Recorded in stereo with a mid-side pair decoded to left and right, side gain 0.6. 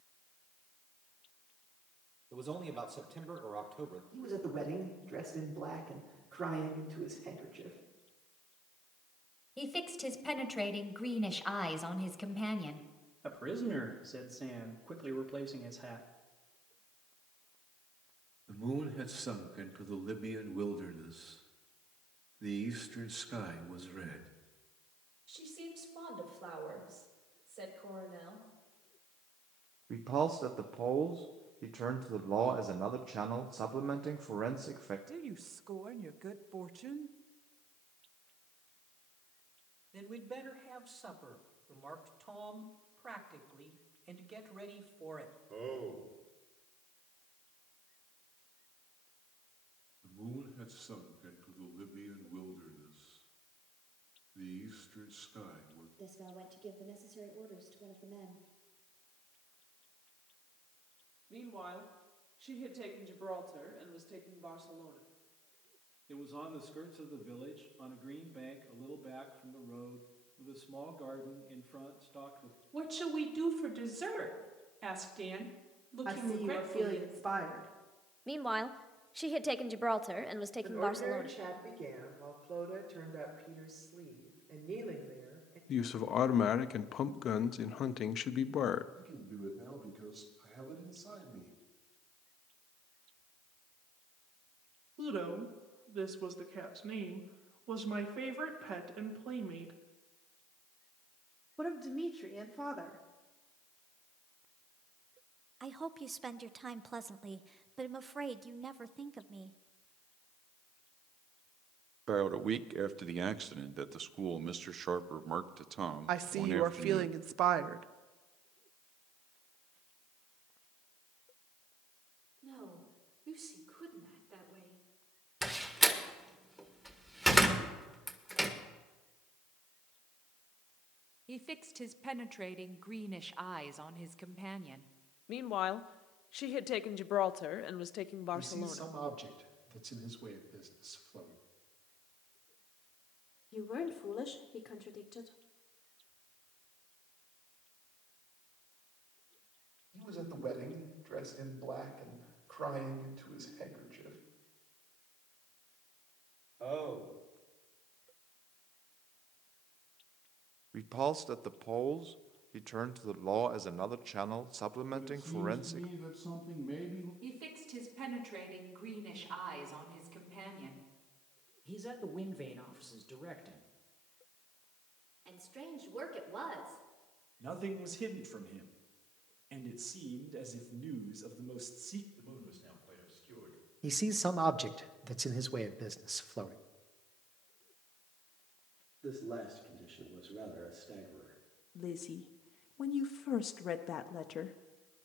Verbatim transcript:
It was only about September or October. He was at the wedding, dressed in black and crying into his handkerchief. He fixed his penetrating, greenish eyes on his companion. A prisoner, said Sam, quickly replacing his hat. The moon had sunk into the Libyan wilderness. The eastern sky was red. She seems fond of flowers, said Coronel. Repulsed at the polls, he turned to the law as another channel supplementing forensic fact. Do you scorn your good fortune? Then we'd better have supper, remarked Tom practically, and get ready for it. Oh. The moon had sunk into the Libyan wilderness. The eastern sky was... Desval went to give the necessary orders to one of the men. Meanwhile, she had taken Gibraltar and was taking Barcelona. It was on the skirts of the village, on a green bank a little back from the road, with a small garden in front stocked with... What shall we do for dessert? Asked Dan, looking I see you are feeling inspired. Meanwhile, she had taken Gibraltar and was taking An Barcelona. The chat began while Clodagh turned up Peter's sleeve, and kneeling there... The use of automatic and pump guns in hunting should be barred. I can do it now because I have it inside me. Pluto, this was the cat's name, was my favorite pet and playmate. What of Dimitri and father? I hope you spend your time pleasantly, but I'm afraid you never think of me. About a week after the accident at the school, Mister Sharp remarked to Tom... I see you are feeling inspired. No, Lucy couldn't act that way. He fixed his penetrating, greenish eyes on his companion. Meanwhile, she had taken Gibraltar and was taking Barcelona. He sees some object that's in his way of business, Flo. You weren't foolish, he contradicted. He was at the wedding, dressed in black and crying into his handkerchief. Oh. Repulsed at the polls, he turned to the law as another channel, supplementing it forensic... Seems to me that something maybe... He fixed his penetrating, greenish eyes on his companion. He's at the wind vane offices directing. And strange work it was. Nothing was hidden from him, and it seemed as if news of the most secret... The moon was now quite obscured. He sees some object that's in his way of business floating. This last condition was rather a staggerer. Lizzie, when you first read that letter,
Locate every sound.
2.3 s a man speaking: 35° right, 5 m
4.1 s a man speaking: 55° right, 4.5 m
9.6 s a woman speaking: straight ahead, 1.6 m
13.2 s a man speaking: 35° right, 1.9 m
18.5 s a man speaking: 45° right, 2 m
25.3 s a woman speaking: 70° right, 6 m
29.9 s a man speaking: 55° right, 0.8 m
35.1 s a woman speaking: 45° right, 0.8 m
39.9 s a man speaking: 40° right, 2.5 m
45.5 s a man speaking: 55° right, 5 m
50.0 s a man speaking: 50° right, 2.5 m
56.0 s a woman speaking: 35° right, 5 m
61.3 s a woman speaking: 55° right, 3 m
66.1 s a man speaking: 45° right, 2 m
72.7 s a woman speaking: 40° right, 2.5 m
76.0 s a woman speaking: 25° right, 2.0 m
78.3 s a woman speaking: 10° right, 0.8 m
80.6 s a woman speaking: 50° right, 5 m
85.7 s a man speaking: 50° left, 0.7 m
89.0 s a man speaking: 40° right, 4 m
95.0 s a woman speaking: 60° right, 2 m
101.6 s a woman speaking: 15° right, 1.3 m
105.6 s a woman speaking: 30° right, 0.8 m
112.1 s a man speaking: 45° right, 0.7 m
116.1 s a woman speaking: 60° right, 0.6 m
122.4 s a woman speaking: 60° right, 4.5 m
125.4 s a door slam: 15° right, 1.6 m
131.3 s a woman speaking: 20° right, 0.8 m
135.3 s a woman speaking: 60° left, 0.6 m
138.3 s a man speaking: 55° right, 2.5 m
143.5 s a woman speaking: 40° left, 1.0 m
149.9 s a man speaking: 65° right, 6 m
156.6 s a man speaking: 60° right, 5.5 m
160.7 s a man speaking: 45° right, 0.5 m
164.9 s a man speaking: 15° right, 2 m
167.2 s a woman speaking: 65° right, 3.5 m
171.7 s a man speaking: 10° right, 1.6 m
175.2 s a woman speaking: 60° right, 4 m
177.4 s a man speaking: 50° right, 1.9 m
182.2 s a man speaking: 70° right, 5.5 m
183.8 s a man speaking: 30° right, 0.9 m
189.0 s a man speaking: 50° right, 3.5 m
191.8 s a woman speaking: 50° left, 0.7 m